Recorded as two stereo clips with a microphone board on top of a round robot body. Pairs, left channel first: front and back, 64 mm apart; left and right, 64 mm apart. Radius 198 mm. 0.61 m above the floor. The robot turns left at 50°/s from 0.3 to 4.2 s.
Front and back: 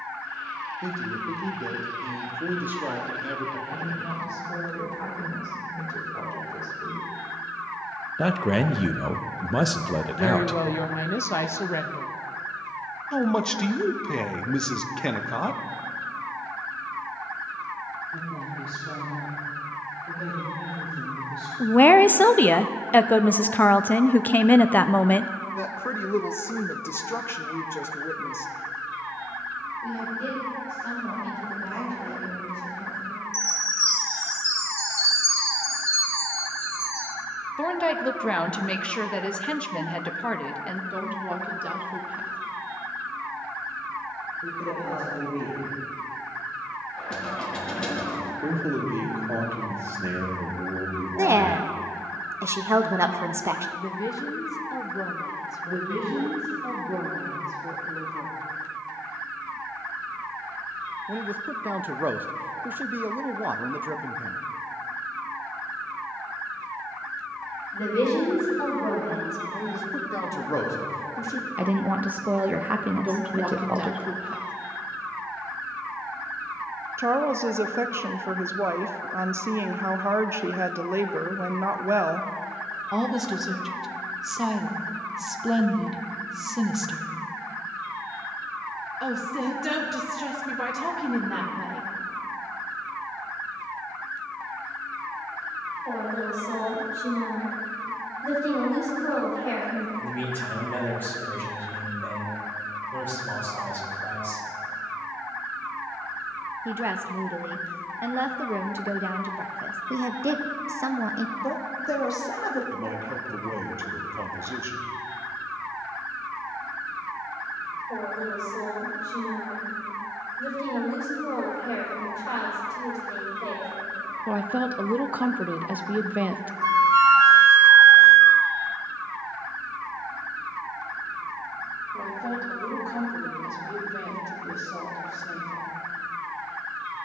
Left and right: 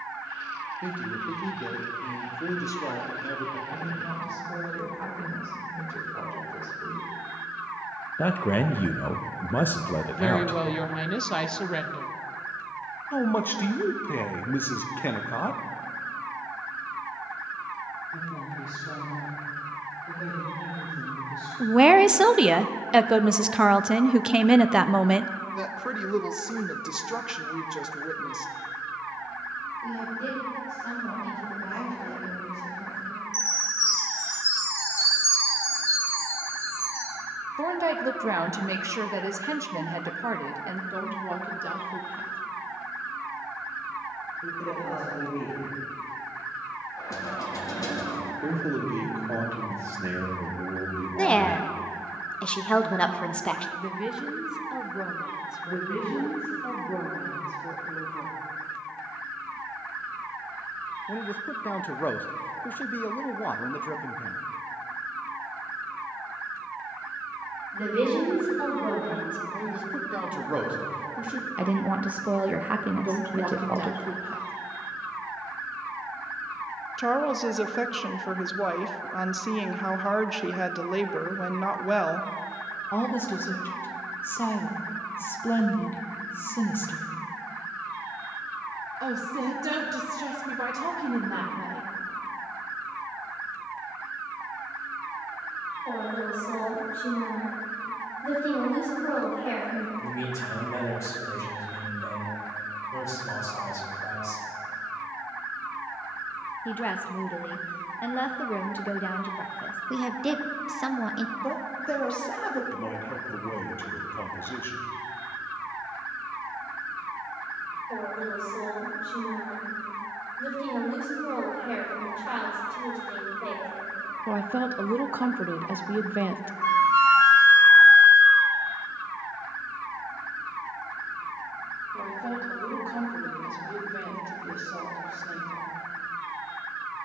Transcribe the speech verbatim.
Thank you. Eu fui cuidando e foi descolar, né, do I mean, not despoil your happiness. What's your project this week? Not Gren, you know. Mustn't let it Very out. well, your highness, I surrender. How much do you pay, Missus Kennicott? I gladly swallow, forgetting everything but the Where is Sylvia? Echoed Missus Carleton, who came in at that moment. That pretty little scene of destruction we've just witnessed. We have dipped somewhat into the bag to let you know, Mister Carleton. Thorndyke looked round to make sure that his henchmen had departed, and don't walk a doubtful path. Who could it possibly be? Fearful of being caught in the snare of a worldly wonder. There! And she held one up for inspection. The visions of romance were the visions over. of romance were over. When it is put down to roast, there should be a little water in the dripping pan. The visions of romance. When it is put down to roast, there should. I didn't want to spoil your happiness. Don't walk a doubtful path. Charles's affection for his wife, on seeing how hard she had to labor when not well. All was deserted, silent, splendid, sinister. Oh, sir, don't distress me by talking in that way. Poor little soul, she murmured, lifting a loose curl of hair from the. In the meantime, another excursion was being invented, one of small size and price. He dressed moodily and left the room to go down to breakfast. We have dipped somewhat in. But there are Sabbath. It might help the way to a composition. Poor little soul, she murmured, lifting a loose curl of hair from her child's tear-stained face. So I felt a little comforted as we advanced. So I felt a little comforted as we advanced to the assault of Snayfell.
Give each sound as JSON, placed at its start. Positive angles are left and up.
{"t": 0.8, "sound": "a man speaking", "azimuth_deg": -145, "distance_m": 1.1}
{"t": 3.7, "sound": "a woman speaking", "azimuth_deg": -15, "distance_m": 2.5}
{"t": 8.2, "sound": "a man speaking", "azimuth_deg": 85, "distance_m": 0.6}
{"t": 10.1, "sound": "a woman speaking", "azimuth_deg": 15, "distance_m": 0.6}
{"t": 13.1, "sound": "a man speaking", "azimuth_deg": 70, "distance_m": 0.7}
{"t": 18.1, "sound": "a woman speaking", "azimuth_deg": 65, "distance_m": 2.5}
{"t": 21.6, "sound": "a woman speaking", "azimuth_deg": -25, "distance_m": 0.5}
{"t": 25.6, "sound": "a woman speaking", "azimuth_deg": -15, "distance_m": 0.9}
{"t": 29.8, "sound": "a woman speaking", "azimuth_deg": 50, "distance_m": 3.5}
{"t": 33.3, "sound": "a chime", "azimuth_deg": 45, "distance_m": 3.5}
{"t": 37.6, "sound": "a woman speaking", "azimuth_deg": -70, "distance_m": 0.8}
{"t": 40.9, "sound": "a woman speaking", "azimuth_deg": -130, "distance_m": 1.3}
{"t": 44.4, "sound": "a man speaking", "azimuth_deg": 55, "distance_m": 3.0}
{"t": 47.0, "sound": "knocking", "azimuth_deg": 75, "distance_m": 1.5}
{"t": 48.4, "sound": "a man speaking", "azimuth_deg": -135, "distance_m": 1.6}
{"t": 51.2, "sound": "a woman speaking", "azimuth_deg": 160, "distance_m": 0.8}
{"t": 53.8, "sound": "a woman speaking", "azimuth_deg": -10, "distance_m": 1.0}
{"t": 55.6, "sound": "a woman speaking", "azimuth_deg": 140, "distance_m": 1.4}
{"t": 61.1, "sound": "a man speaking", "azimuth_deg": 135, "distance_m": 0.6}
{"t": 67.7, "sound": "a woman speaking", "azimuth_deg": -30, "distance_m": 3.0}
{"t": 69.5, "sound": "a man speaking", "azimuth_deg": -25, "distance_m": 1.6}
{"t": 71.6, "sound": "a woman speaking", "azimuth_deg": -140, "distance_m": 0.6}
{"t": 73.0, "sound": "a woman speaking", "azimuth_deg": -120, "distance_m": 0.8}
{"t": 77.0, "sound": "a woman speaking", "azimuth_deg": 180, "distance_m": 0.7}
{"t": 82.9, "sound": "a woman speaking", "azimuth_deg": 95, "distance_m": 1.1}
{"t": 89.0, "sound": "a woman speaking", "azimuth_deg": -95, "distance_m": 1.0}
{"t": 95.8, "sound": "a woman speaking", "azimuth_deg": 35, "distance_m": 4.0}
{"t": 100.0, "sound": "a man speaking", "azimuth_deg": 55, "distance_m": 3.5}
{"t": 106.7, "sound": "a woman speaking", "azimuth_deg": 140, "distance_m": 0.7}
{"t": 109.9, "sound": "a woman speaking", "azimuth_deg": -175, "distance_m": 0.8}
{"t": 111.4, "sound": "a woman speaking", "azimuth_deg": 15, "distance_m": 1.3}
{"t": 112.7, "sound": "a man speaking", "azimuth_deg": 140, "distance_m": 1.2}
{"t": 117.9, "sound": "a woman speaking", "azimuth_deg": -25, "distance_m": 4.0}
{"t": 124.3, "sound": "a woman speaking", "azimuth_deg": -130, "distance_m": 0.6}
{"t": 126.6, "sound": "a flute", "azimuth_deg": 140, "distance_m": 0.7}
{"t": 131.9, "sound": "a woman speaking", "azimuth_deg": -40, "distance_m": 2.0}